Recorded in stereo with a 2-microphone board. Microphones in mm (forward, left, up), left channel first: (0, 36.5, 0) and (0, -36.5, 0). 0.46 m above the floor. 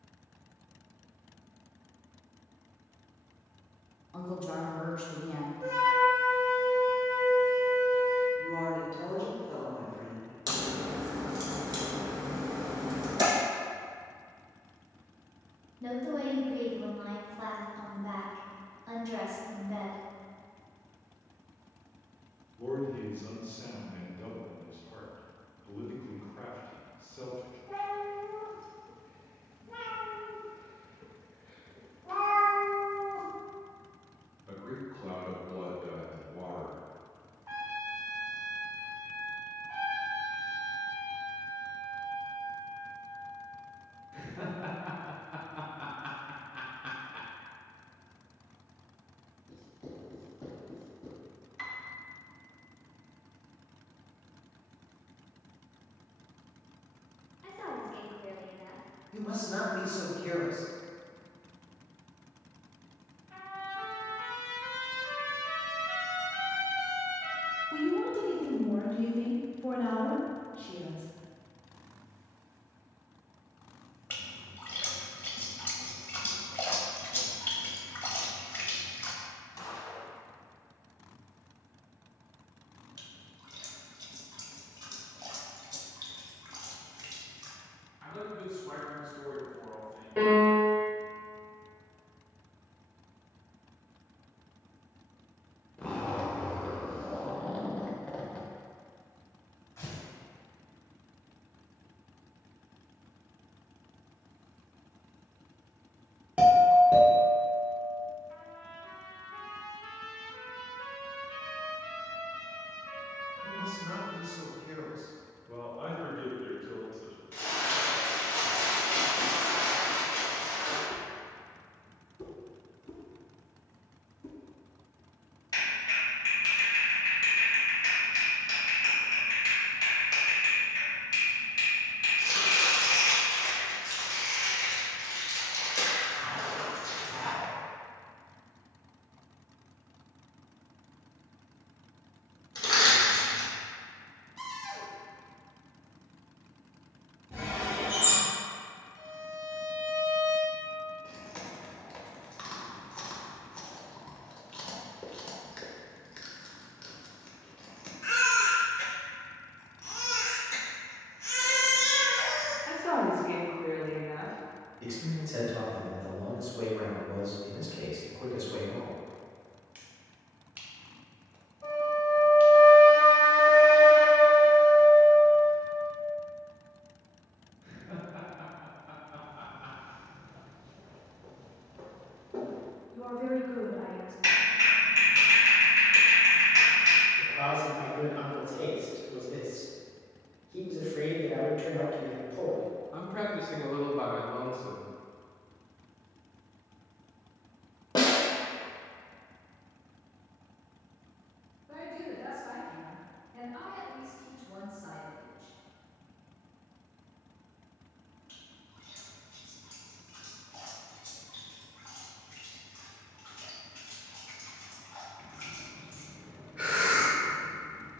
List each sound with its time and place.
4.1 s a woman speaking: 15° left (ahead or behind), 0.8 m
5.6 s a flute: 40° right (ahead or behind), 1.2 m
8.4 s a woman speaking: 50° left (ahead or behind), 1.7 m
10.5 s a crack: 75° right (ahead or behind), 1.4 m
15.8 s a woman speaking: 55° right (ahead or behind), 1.4 m
22.6 s a man speaking: 25° left (ahead or behind), 1.0 m
27.7 s a cat meowing: 20° left (ahead or behind), 1.4 m
34.5 s a man speaking: 30° right (ahead or behind), 1.1 m
37.5 s a trumpet: 40° right (ahead or behind), 0.5 m
39.7 s a trumpet: 35° left (ahead or behind), 1.6 m
44.1 s laughter: 15° right (ahead or behind), 0.7 m
49.5 s writing: 60° left (ahead or behind), 1.6 m
51.6 s a piano: centre (ahead or behind), 0.5 m
57.4 s a woman speaking: 15° left (ahead or behind), 1.1 m
59.1 s a man speaking: 20° left (ahead or behind), 1.1 m
63.3 s a trumpet: 40° right (ahead or behind), 2.0 m
67.7 s a woman speaking: 25° left (ahead or behind), 0.9 m
74.1 s a splash: 30° left (ahead or behind), 0.6 m
79.6 s a gunshot: 60° left (ahead or behind), 0.7 m
83.0 s a splash: 65° right (ahead or behind), 0.6 m
88.0 s a man speaking: 15° right (ahead or behind), 1.9 m
90.2 s a piano: 30° right (ahead or behind), 1.5 m
95.8 s a zipper: 15° left (ahead or behind), 0.6 m
99.8 s tearing paper: 45° left (ahead or behind), 1.2 m
106.4 s a doorbell: 15° right (ahead or behind), 1.1 m
108.3 s a trumpet: centre (ahead or behind), 0.8 m
113.4 s a man speaking: 55° right (ahead or behind), 1.7 m
115.5 s a man speaking: centre (ahead or behind), 1.5 m
117.3 s crumpling: 35° left (ahead or behind), 1.9 m
120.9 s a whoosh: 40° left (ahead or behind), 0.8 m
125.5 s a clap: 70° left (ahead or behind), 1.6 m
132.2 s chopping: 50° left (ahead or behind), 1.0 m
136.1 s a zipper: centre (ahead or behind), 0.8 m
142.6 s crushing: 75° left (ahead or behind), 1.5 m
144.4 s a cupboard door: centre (ahead or behind), 0.6 m
147.3 s a bird: 35° right (ahead or behind), 1.5 m
149.0 s a violin: 60° left (ahead or behind), 1.4 m
151.0 s chewing: 15° left (ahead or behind), 0.6 m
158.0 s a baby crying: 40° left (ahead or behind), 0.7 m
162.7 s a woman speaking: 35° left (ahead or behind), 0.9 m
164.8 s a man speaking: 50° right (ahead or behind), 1.5 m
169.8 s a finger snap: 20° right (ahead or behind), 0.6 m
171.6 s a flute: 50° left (ahead or behind), 2.0 m
177.6 s laughter: 30° right (ahead or behind), 1.5 m
179.1 s footsteps: 15° left (ahead or behind), 0.8 m; by 182.7 s 60° right (ahead or behind), 2.5 m
182.9 s a woman speaking: 20° left (ahead or behind), 0.9 m
184.2 s a clap: 60° right (ahead or behind), 2.0 m
187.2 s a man speaking: 25° left (ahead or behind), 1.6 m
192.9 s a man speaking: 25° left (ahead or behind), 0.8 m
197.9 s a snare drum: 70° left (ahead or behind), 0.6 m
201.7 s a woman speaking: 35° right (ahead or behind), 1.2 m
208.3 s a splash: 30° left (ahead or behind), 1.9 m
215.2 s breathing: 20° right (ahead or behind), 0.6 m